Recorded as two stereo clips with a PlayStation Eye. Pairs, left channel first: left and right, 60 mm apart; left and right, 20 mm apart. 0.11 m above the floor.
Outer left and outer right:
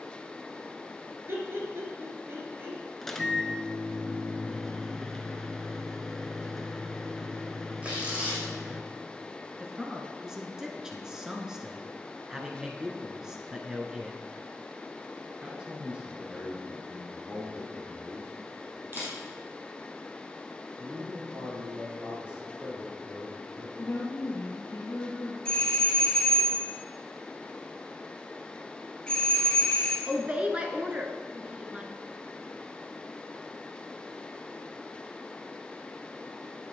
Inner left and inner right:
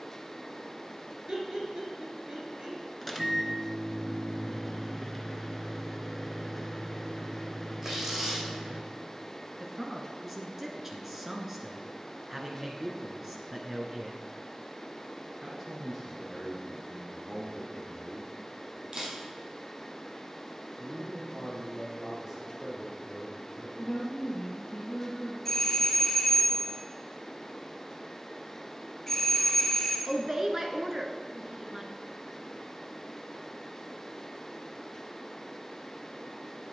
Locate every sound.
1.3 s laughter: 40° right (ahead or behind), 1.8 m
3.0 s a microwave: 5° left (ahead or behind), 0.9 m
7.8 s tearing paper: 25° right (ahead or behind), 3 m
9.6 s a man speaking: 10° right (ahead or behind), 1.1 m
15.4 s a man speaking: 15° right (ahead or behind), 1.8 m
18.9 s a camera shutter: 40° right (ahead or behind), 3 m
20.8 s a man speaking: 35° right (ahead or behind), 3.5 m
23.8 s a woman speaking: 40° left (ahead or behind), 2 m
25.4 s a doorbell: 15° left (ahead or behind), 2.5 m
30.1 s a woman speaking: 20° right (ahead or behind), 1.1 m